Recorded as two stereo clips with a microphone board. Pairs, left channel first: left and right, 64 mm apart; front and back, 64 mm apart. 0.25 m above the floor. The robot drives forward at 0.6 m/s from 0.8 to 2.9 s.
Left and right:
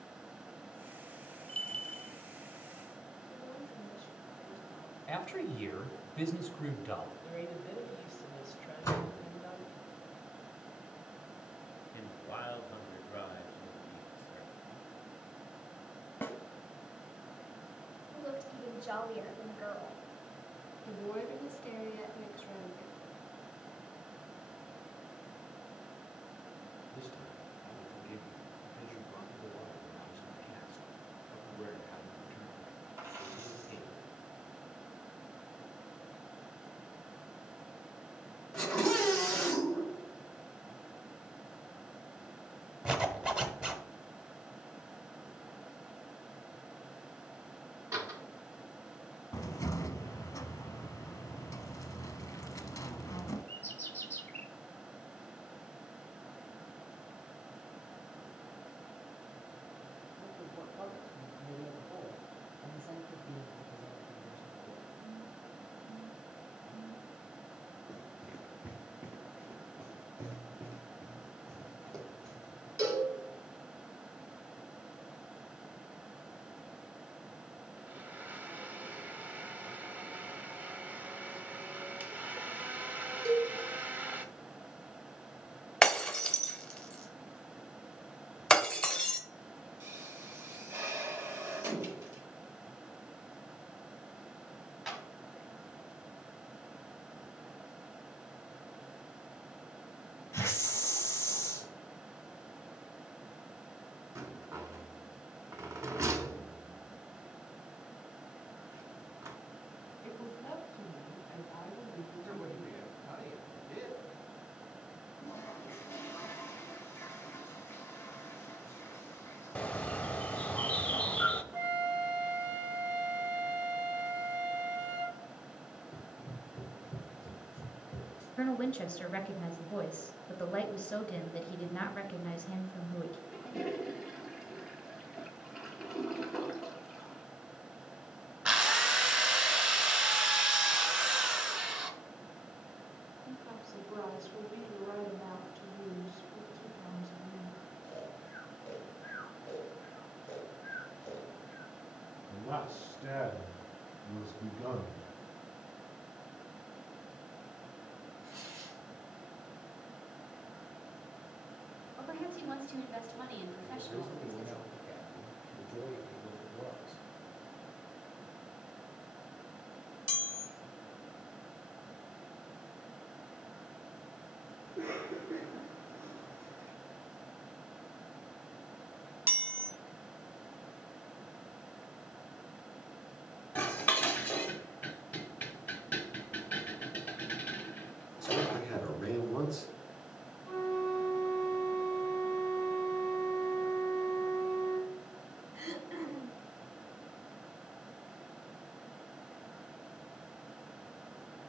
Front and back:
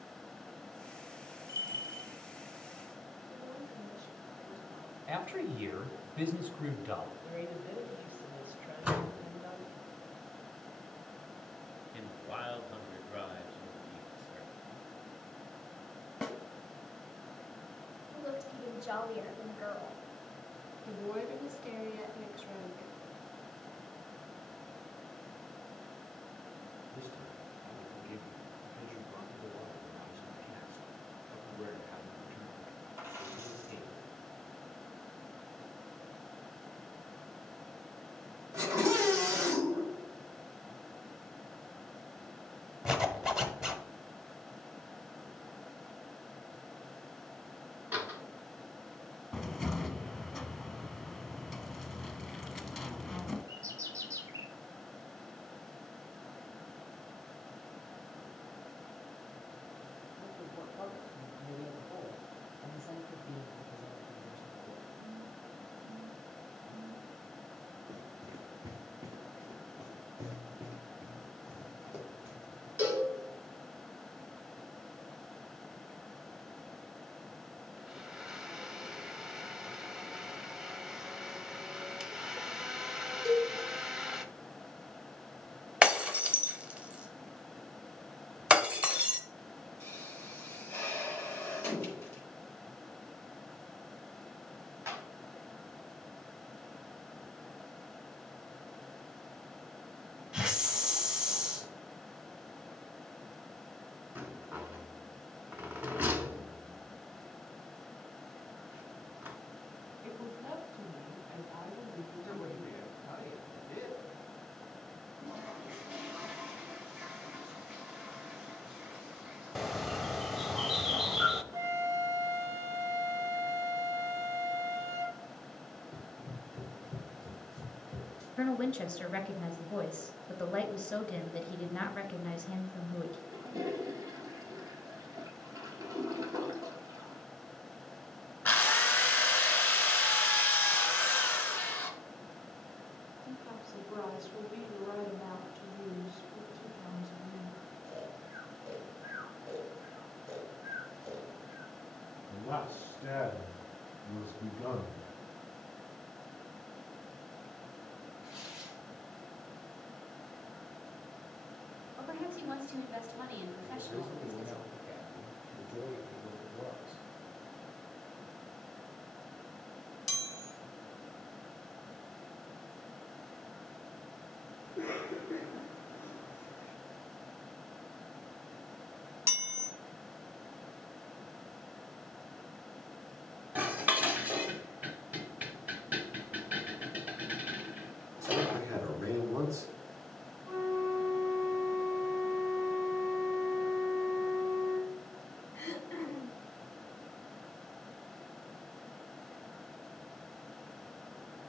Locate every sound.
1.5 s a bell: 160° left, 0.5 m; by 2.2 s 170° left, 0.9 m
3.3 s a woman speaking: 160° left, 3.5 m
5.1 s a man speaking: 155° left, 1.2 m
7.2 s a woman speaking: 170° left, 1.4 m
8.8 s a door slam: 120° left, 1.6 m
11.9 s a man speaking: 100° left, 1.1 m
16.2 s a snare drum: 90° left, 0.7 m
18.1 s a woman speaking: 110° right, 1.4 m
20.9 s a woman speaking: 115° left, 1.3 m
26.9 s a man speaking: 160° left, 1.6 m
33.0 s a dropped coin: 135° right, 3.5 m
38.5 s a scream: 165° left, 3.5 m
42.9 s a zipper: 125° right, 0.9 m
47.9 s a door slam: 125° right, 1.9 m
49.3 s a cupboard door: 90° left, 0.6 m
53.5 s a bird: 145° left, 0.8 m
60.2 s a man speaking: 75° right, 1.1 m
65.0 s a phone buzzing: 170° right, 3.5 m
67.9 s running footsteps: 175° right, 1.1 m; by 72.7 s 115° right, 3 m
72.8 s a cowbell: 125° right, 2 m
77.8 s a blender: 110° right, 0.6 m
83.2 s a cowbell: 85° right, 0.8 m
85.8 s breaking glass: 145° left, 0.8 m
89.8 s a pop: 60° right, 2.5 m
94.9 s a clap: 175° right, 1.7 m
100.3 s a hiss: 115° left, 2 m
104.2 s a rattle: 120° right, 0.9 m
110.0 s a woman speaking: 145° left, 2.5 m
112.2 s a man speaking: 65° right, 1.4 m
115.2 s a toilet flushing: 130° left, 2 m
119.5 s a bird: 95° left, 0.5 m
121.5 s a flute: 155° right, 1.3 m
125.9 s running footsteps: 165° left, 4 m; by 128.3 s 140° left, 4 m
128.4 s a woman speaking: 60° left, 1.0 m
133.3 s a toilet flushing: 175° right, 1.2 m
138.4 s a drill: 35° right, 1.1 m
143.2 s a woman speaking: 90° right, 2.5 m
147.8 s snoring: 155° left, 1.8 m
152.3 s a man speaking: 50° right, 2.0 m
158.2 s tearing paper: 105° right, 4 m
162.0 s a woman speaking: 135° right, 1.6 m
163.6 s a man speaking: 145° right, 1.0 m
170.1 s a chime: 90° right, 2 m
174.7 s a cough: 50° right, 3 m
179.3 s a chime: 140° right, 0.9 m
183.6 s dishes clattering: 140° left, 0.9 m
188.2 s a man speaking: 175° right, 2 m
190.4 s a flute: 165° left, 3.5 m
195.6 s throat clearing: 60° right, 1.3 m